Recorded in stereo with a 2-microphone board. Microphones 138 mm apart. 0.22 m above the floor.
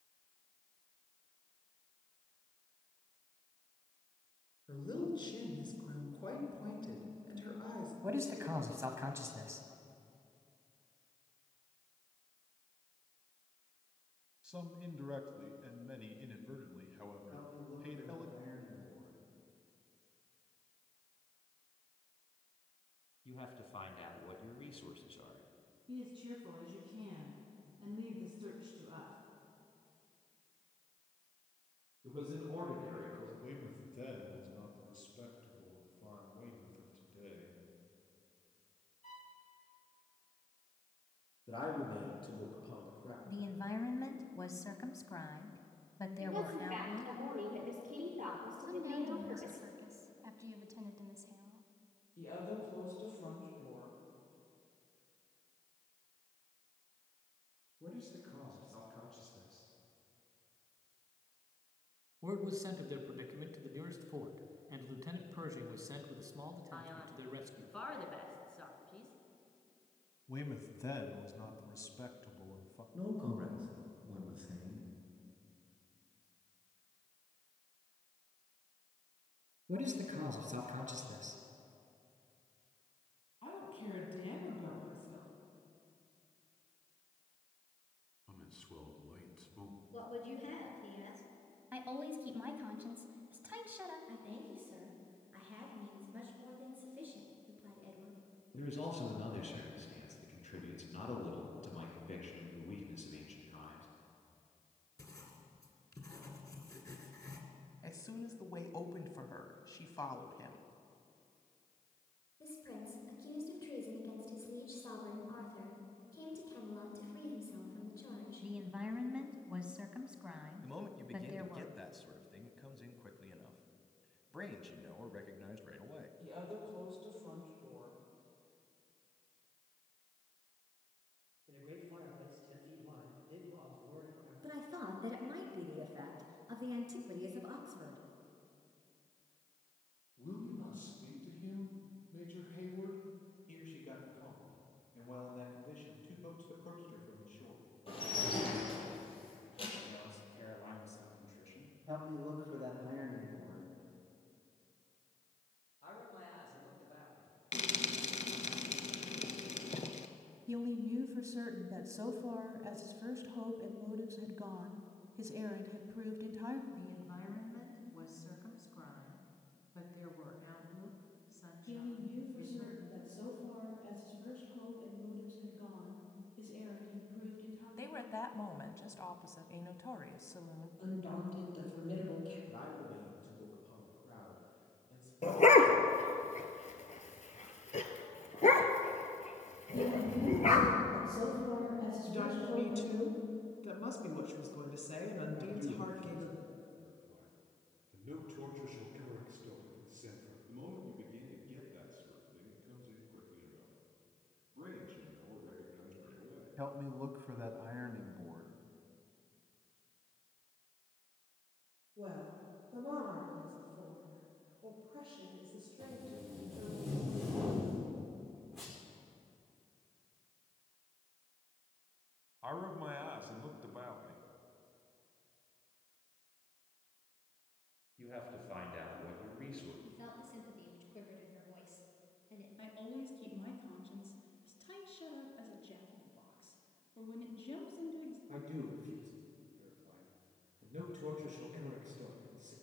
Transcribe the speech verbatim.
What is the cause of self consciousness? Some indirectly and many inadvertently, however, paid ele- You have to find out what your resources are. Be as cheerful as you can and leave the search to us. It was an ordinary girl. Weymouth then was not the respectable farm Weymouth of today. That I remained to look upon the crowd. The environment was circumscribed, but there It was were in fact a morning that Miss Katy thought was to Come down to on Master purpose. Circus after you've attended to Miss Harrow. The other closed the front door. What is the cause of self consciousness? Word was sent of their predicament to the nearest fort, and Lieutenant Pershing was sent with a small detachment to their rescue. Far the best, Socrates. Weymouth then was not the respectable and fu- No comrades, one was saying. What is the cause of self consciousness? I don't care a damn about myself. I'm in swelled light smoke. What would you have? He asked. I always keep my conscience as tight shut up. I thank you, sir. I have means much more than sufficient, replied Edward. There is also another circumstance that contributes not a little to my conviction of the weakness of ancient times. As soon as the way opened for her, she followed him. This prince, accused of treason against his liege sovereign Arthur, came to Camelot to free himself from the charge. The environment was circumscribed. The moment you begin to were... get that sort of thing, it comes in quickly enough. Brains, you know, are recognized right away. The other closed the front door. In a great fireplace ten feet wide, big logs roared around. But I thought that it might be the effect of the antiquities of Oxford. Will you not speak to him, Major Hayward? Here she got the call, and while in that condition, two boats approached her from the shore. She knows Carolina's self-contrition. Help me look for that ironing board. I rubbed my eyes and looked about me. He only knew for certain that so far as his first hope and motives had gone, his errand had proved entirely. The environment was circumscribed, but there were outlook, sunshine. He only knew for certain that so far as his first hope and motives had gone, his errand had proved entirely. They were at that moment just opposite a notorious saloon. Undaunted, the formidable cat. I remained to look upon the crowd and see. So far as his first hope. Me too? That must be what she was going to say, and Undine's heart gave a... And no torture shall ever extort consent from. The moment you begin to get that sort of thing, it comes in quickly enough. Brains, you know, are recognized right away. Help me look for that ironing board. Well, the monarch is a foreigner. Oppression is the strength of the I rubbed my eyes and looked about me. You have to find out what your resources. He felt the sympathy which quivered in her voice, and it. I always keep my conscience as tight shut up as a jack-in-the-box, for when it jumps into existence. I do refuse, he replied, and no torture shall ever extort consent.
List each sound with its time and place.
4.7 s a woman speaking: 35° left (ahead or behind), 3 m
8.0 s a man speaking: 20° right (ahead or behind), 1.1 m
14.4 s a man speaking: 5° right (ahead or behind), 1.0 m
17.3 s a man speaking: 55° left (ahead or behind), 5.5 m
23.2 s a man speaking: 45° left (ahead or behind), 1.6 m
25.9 s a woman speaking: 40° right (ahead or behind), 2 m
32.0 s a man speaking: 30° right (ahead or behind), 3.5 m
33.4 s a man speaking: 70° left (ahead or behind), 4 m
39.0 s a violin: 60° left (ahead or behind), 7 m
41.5 s a man speaking: 35° left (ahead or behind), 3.5 m
43.2 s a woman speaking: 25° left (ahead or behind), 1.0 m
46.2 s a woman speaking: 65° right (ahead or behind), 5 m
48.7 s a woman speaking: 25° right (ahead or behind), 1.2 m
52.2 s a woman speaking: 80° left, 6.5 m
57.8 s a man speaking: 5° left (ahead or behind), 2.5 m
62.2 s a man speaking: 25° right (ahead or behind), 1.3 m
66.7 s a man speaking: 5° left (ahead or behind), 2.5 m
70.3 s a man speaking: 25° left (ahead or behind), 1.1 m
72.9 s a man speaking: 10° right (ahead or behind), 3.5 m
79.7 s a man speaking: 65° right (ahead or behind), 3 m
83.4 s a woman speaking: 45° left (ahead or behind), 4.5 m
88.3 s a man speaking: 5° left (ahead or behind), 2 m
89.9 s a woman speaking: 60° left (ahead or behind), 3 m
91.7 s a woman speaking: 15° right (ahead or behind), 1.4 m
94.1 s a woman speaking: 15° right (ahead or behind), 4.5 m
98.5 s a man speaking: 60° left (ahead or behind), 2.5 m
105.0 s writing: 25° left (ahead or behind), 2 m
107.8 s a woman speaking: 25° left (ahead or behind), 1.1 m
112.4 s a woman speaking: 35° left (ahead or behind), 3 m
118.4 s a woman speaking: 5° right (ahead or behind), 1.5 m
120.6 s a man speaking: centre (ahead or behind), 1.1 m
126.2 s a woman speaking: centre (ahead or behind), 6.5 m
131.5 s a man speaking: 40° right (ahead or behind), 5.5 m
134.4 s a woman speaking: 30° right (ahead or behind), 2.5 m
140.2 s a man speaking: 75° left (ahead or behind), 5 m
143.5 s a man speaking: 65° left (ahead or behind), 4.5 m
147.9 s dishes clattering: 40° left (ahead or behind), 4.5 m
149.8 s a man speaking: 55° left (ahead or behind), 4 m
151.9 s a man speaking: 30° right (ahead or behind), 5.5 m
155.8 s a man speaking: 70° left (ahead or behind), 6 m
157.5 s frying: 55° left (ahead or behind), 0.9 m
160.5 s a woman speaking: 25° right (ahead or behind), 1.1 m
166.7 s a woman speaking: 25° left (ahead or behind), 2.5 m
171.7 s a woman speaking: 70° left (ahead or behind), 5.5 m
177.8 s a woman speaking: 20° left (ahead or behind), 1.0 m
180.8 s a woman speaking: 65° left (ahead or behind), 6.5 m
182.5 s a man speaking: 65° left (ahead or behind), 5.5 m
185.2 s a dog barking: 60° left (ahead or behind), 1.3 m
189.7 s a woman speaking: 30° left (ahead or behind), 5 m
192.1 s a woman speaking: 55° left (ahead or behind), 2 m
195.4 s a man speaking: 65° right (ahead or behind), 4 m
200.5 s a man speaking: 75° right (ahead or behind), 5 m
206.6 s a man speaking: 15° right (ahead or behind), 1.1 m
212.0 s a woman speaking: 35° right (ahead or behind), 4.5 m
215.8 s tape being pulled: centre (ahead or behind), 6.5 m
222.4 s a man speaking: 15° right (ahead or behind), 1.4 m
228.0 s a man speaking: 5° left (ahead or behind), 4.5 m
229.8 s a woman speaking: 65° left (ahead or behind), 4 m
232.6 s a woman speaking: 45° left (ahead or behind), 3 m
238.3 s a man speaking: 65° right (ahead or behind), 3 m